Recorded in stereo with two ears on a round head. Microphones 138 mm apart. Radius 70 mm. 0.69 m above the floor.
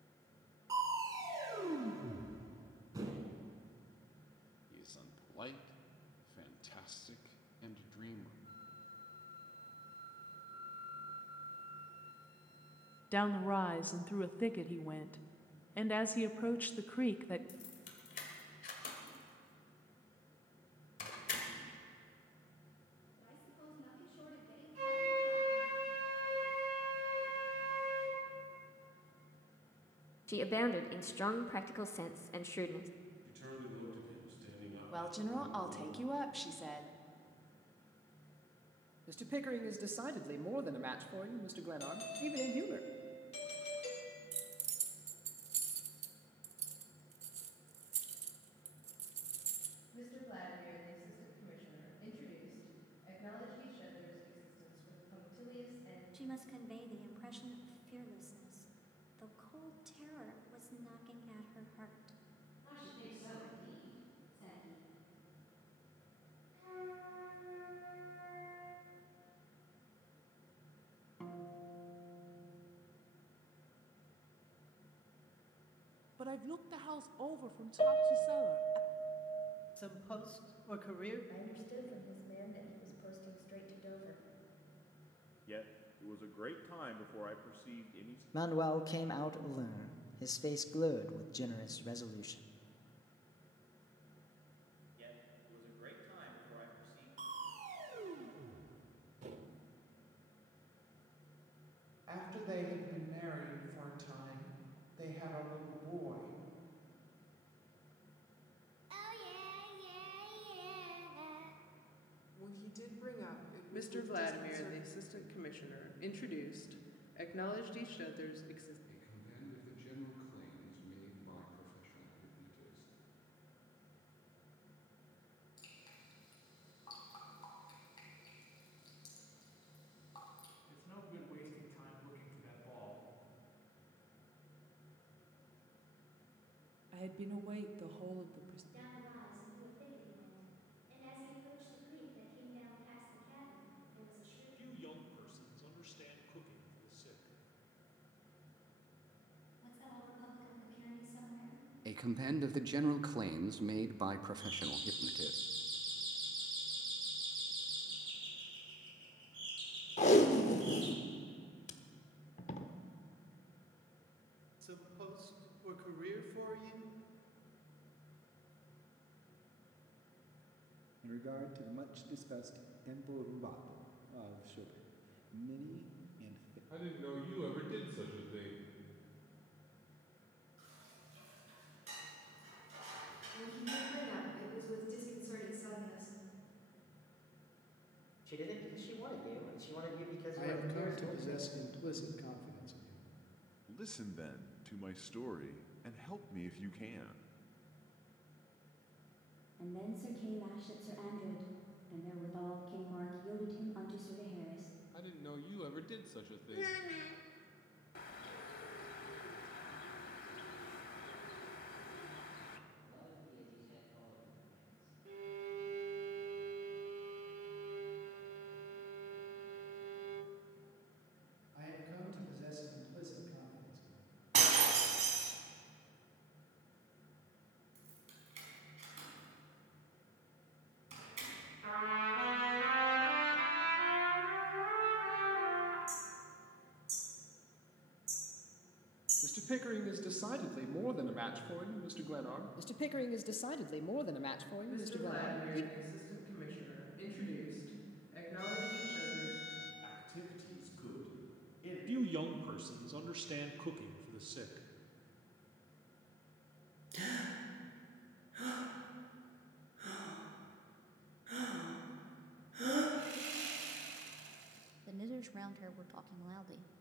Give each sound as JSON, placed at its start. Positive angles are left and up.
{"t": 0.7, "sound": "crushing", "side_deg": -25, "distance_m": 1.5}
{"t": 4.7, "sound": "a man speaking", "side_deg": 30, "distance_m": 0.8}
{"t": 8.4, "sound": "a flute", "side_deg": 60, "distance_m": 1.2}
{"t": 13.1, "sound": "a woman speaking", "side_deg": 10, "distance_m": 0.5}
{"t": 17.5, "sound": "keys jangling", "side_deg": 50, "distance_m": 2.0}
{"t": 23.2, "sound": "a woman speaking", "side_deg": 35, "distance_m": 3.0}
{"t": 24.8, "sound": "a flute", "side_deg": -50, "distance_m": 7.5}
{"t": 30.3, "sound": "a woman speaking", "side_deg": 20, "distance_m": 0.7}
{"t": 33.2, "sound": "a man speaking", "side_deg": -80, "distance_m": 4.5}
{"t": 34.9, "sound": "a woman speaking", "side_deg": 0, "distance_m": 1.2}
{"t": 39.1, "sound": "a man speaking", "side_deg": -15, "distance_m": 0.8}
{"t": 41.8, "sound": "a doorbell", "side_deg": 45, "distance_m": 3.0}
{"t": 44.3, "sound": "keys jangling", "side_deg": -45, "distance_m": 1.1}
{"t": 49.9, "sound": "a woman speaking", "side_deg": 25, "distance_m": 3.5}
{"t": 56.1, "sound": "a woman speaking", "side_deg": -5, "distance_m": 1.5}
{"t": 62.6, "sound": "a woman speaking", "side_deg": 30, "distance_m": 5.5}
{"t": 66.5, "sound": "a flute", "side_deg": -20, "distance_m": 5.5}
{"t": 71.2, "sound": "a guitar", "side_deg": 5, "distance_m": 2.0}
{"t": 76.2, "sound": "a woman speaking", "side_deg": -30, "distance_m": 0.5}
{"t": 77.8, "sound": "a piano", "side_deg": 35, "distance_m": 0.8}
{"t": 79.8, "sound": "a man speaking", "side_deg": 10, "distance_m": 1.1}
{"t": 81.3, "sound": "a woman speaking", "side_deg": 55, "distance_m": 3.5}
{"t": 85.5, "sound": "a man speaking", "side_deg": 15, "distance_m": 0.6}
{"t": 88.3, "sound": "a man speaking", "side_deg": 25, "distance_m": 0.6}
{"t": 95.0, "sound": "a man speaking", "side_deg": -65, "distance_m": 4.0}
{"t": 97.2, "sound": "crushing", "side_deg": -50, "distance_m": 0.8}
{"t": 102.1, "sound": "a woman speaking", "side_deg": -25, "distance_m": 3.5}
{"t": 108.9, "sound": "singing", "side_deg": -35, "distance_m": 1.2}
{"t": 112.4, "sound": "a woman speaking", "side_deg": 25, "distance_m": 1.8}
{"t": 113.7, "sound": "a woman speaking", "side_deg": 60, "distance_m": 1.2}
{"t": 118.9, "sound": "a man speaking", "side_deg": 55, "distance_m": 2.0}
{"t": 125.6, "sound": "dripping", "side_deg": 30, "distance_m": 4.0}
{"t": 130.7, "sound": "a man speaking", "side_deg": 15, "distance_m": 4.5}
{"t": 136.9, "sound": "a woman speaking", "side_deg": -40, "distance_m": 1.0}
{"t": 138.7, "sound": "a woman speaking", "side_deg": -50, "distance_m": 3.5}
{"t": 144.6, "sound": "a man speaking", "side_deg": 45, "distance_m": 2.0}
{"t": 149.6, "sound": "a woman speaking", "side_deg": 30, "distance_m": 6.0}
{"t": 151.8, "sound": "a man speaking", "side_deg": -25, "distance_m": 0.6}
{"t": 154.4, "sound": "a doorbell", "side_deg": -35, "distance_m": 3.5}
{"t": 160.0, "sound": "tape being pulled", "side_deg": 45, "distance_m": 0.9}
{"t": 164.6, "sound": "a man speaking", "side_deg": -65, "distance_m": 1.6}
{"t": 171.0, "sound": "a man speaking", "side_deg": -50, "distance_m": 1.0}
{"t": 176.7, "sound": "a man speaking", "side_deg": -15, "distance_m": 1.9}
{"t": 180.6, "sound": "dishes clattering", "side_deg": -50, "distance_m": 7.0}
{"t": 183.3, "sound": "a woman speaking", "side_deg": 15, "distance_m": 8.5}
{"t": 188.3, "sound": "a man speaking", "side_deg": 25, "distance_m": 2.5}
{"t": 190.4, "sound": "a man speaking", "side_deg": 65, "distance_m": 1.7}
{"t": 193.7, "sound": "a man speaking", "side_deg": 5, "distance_m": 0.6}
{"t": 199.6, "sound": "a woman speaking", "side_deg": 0, "distance_m": 1.8}
{"t": 204.9, "sound": "a man speaking", "side_deg": 30, "distance_m": 0.8}
{"t": 206.5, "sound": "a child speaking", "side_deg": 50, "distance_m": 0.7}
{"t": 207.9, "sound": "a bird", "side_deg": 60, "distance_m": 0.9}
{"t": 212.7, "sound": "a man speaking", "side_deg": -30, "distance_m": 6.5}
{"t": 215.1, "sound": "a violin", "side_deg": -55, "distance_m": 0.8}
{"t": 221.5, "sound": "a man speaking", "side_deg": -75, "distance_m": 4.5}
{"t": 224.3, "sound": "breaking glass", "side_deg": -50, "distance_m": 2.5}
{"t": 227.8, "sound": "keys jangling", "side_deg": -45, "distance_m": 5.0}
{"t": 231.6, "sound": "a trumpet", "side_deg": -60, "distance_m": 8.0}
{"t": 235.9, "sound": "hammering", "side_deg": -70, "distance_m": 6.5}
{"t": 239.2, "sound": "a man speaking", "side_deg": -10, "distance_m": 1.2}
{"t": 242.6, "sound": "a man speaking", "side_deg": 35, "distance_m": 0.6}
{"t": 244.7, "sound": "a woman speaking", "side_deg": 15, "distance_m": 7.5}
{"t": 248.4, "sound": "a violin", "side_deg": 80, "distance_m": 1.8}
{"t": 249.8, "sound": "a man speaking", "side_deg": 45, "distance_m": 4.0}
{"t": 251.9, "sound": "a man speaking", "side_deg": -30, "distance_m": 0.9}
{"t": 256.9, "sound": "a gasp", "side_deg": -45, "distance_m": 3.5}
{"t": 263.0, "sound": "sawing", "side_deg": -85, "distance_m": 2.0}
{"t": 264.9, "sound": "a woman speaking", "side_deg": -25, "distance_m": 0.6}